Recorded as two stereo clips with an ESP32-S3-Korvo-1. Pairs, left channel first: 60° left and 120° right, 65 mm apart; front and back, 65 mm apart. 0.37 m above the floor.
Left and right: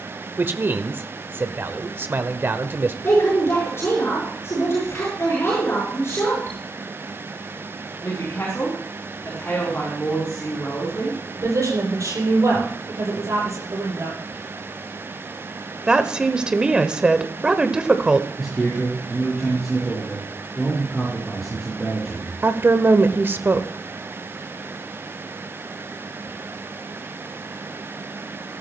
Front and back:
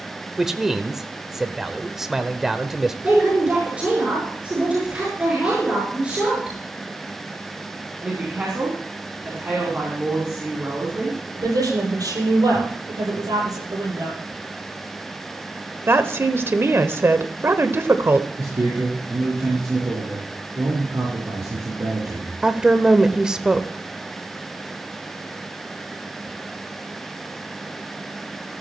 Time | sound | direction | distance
0.4 | a man speaking | 100° right | 0.9 m
3.0 | a woman speaking | 110° left | 6 m
8.0 | a woman speaking | 120° left | 4.5 m
11.3 | a woman speaking | 160° right | 8.5 m
15.9 | a woman speaking | 170° left | 1.1 m
18.4 | a man speaking | 150° left | 4.5 m
22.4 | a woman speaking | 110° right | 1.0 m